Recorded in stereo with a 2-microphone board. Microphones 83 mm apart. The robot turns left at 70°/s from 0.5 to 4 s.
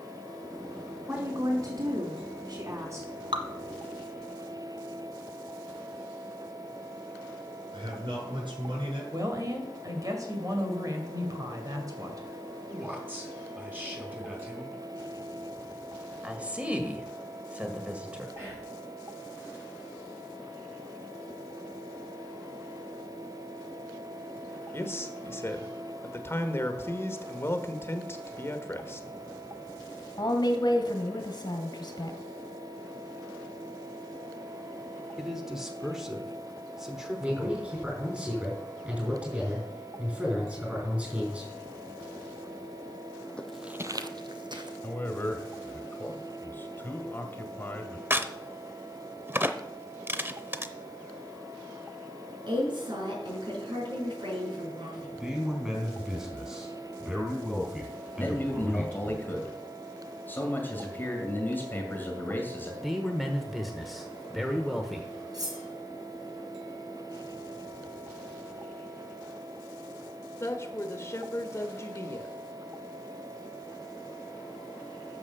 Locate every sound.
1.1 s a woman speaking: 10° right, 3 m; by 3.1 s 150° right, 3 m
3.3 s dripping: 85° right, 1.1 m; by 3.4 s 80° right, 1.1 m
7.7 s a man speaking: 80° right, 6.5 m
9.1 s a woman speaking: 50° right (ahead or behind), 2.5 m
12.7 s a man speaking: 20° right (ahead or behind), 3.5 m
16.2 s a woman speaking: 15° right (ahead or behind), 1.9 m
18.4 s whispering: 30° right (ahead or behind), 4.5 m
24.7 s a man speaking: 30° left (ahead or behind), 1.2 m
30.2 s a woman speaking: 65° left (ahead or behind), 1.8 m
35.2 s a man speaking: 5° right (ahead or behind), 1.3 m
37.2 s a man speaking: 15° right (ahead or behind), 5 m
43.4 s footsteps: 10° left (ahead or behind), 0.9 m; by 44.7 s 65° right (ahead or behind), 1.6 m
44.8 s a man speaking: 25° left (ahead or behind), 1.6 m
48.1 s a crack: 25° right (ahead or behind), 0.7 m
52.5 s a woman speaking: 70° right (ahead or behind), 5.5 m
55.2 s a man speaking: 10° right (ahead or behind), 3.5 m
58.2 s a man speaking: 25° left (ahead or behind), 2 m
62.8 s a man speaking: centre (ahead or behind), 1.1 m
65.3 s cutlery clinking: 50° right (ahead or behind), 3 m
70.4 s a woman speaking: 35° left (ahead or behind), 1.2 m